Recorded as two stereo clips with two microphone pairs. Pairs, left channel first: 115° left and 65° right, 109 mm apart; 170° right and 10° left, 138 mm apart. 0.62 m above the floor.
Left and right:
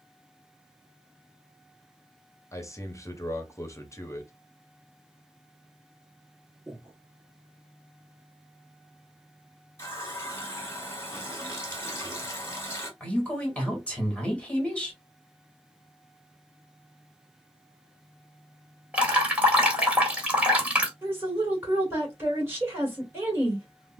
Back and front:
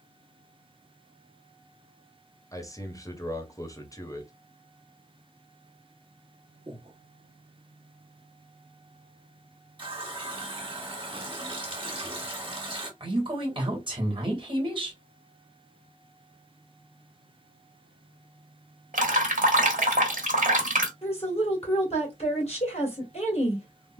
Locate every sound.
2.5 s a man speaking: 145° left, 0.7 m
6.7 s breathing: 5° right, 1.1 m
9.8 s a running tap: 55° left, 1.2 m
13.0 s a woman speaking: 45° left, 1.4 m
18.9 s dripping: 15° left, 1.2 m
21.0 s a woman speaking: 135° right, 1.9 m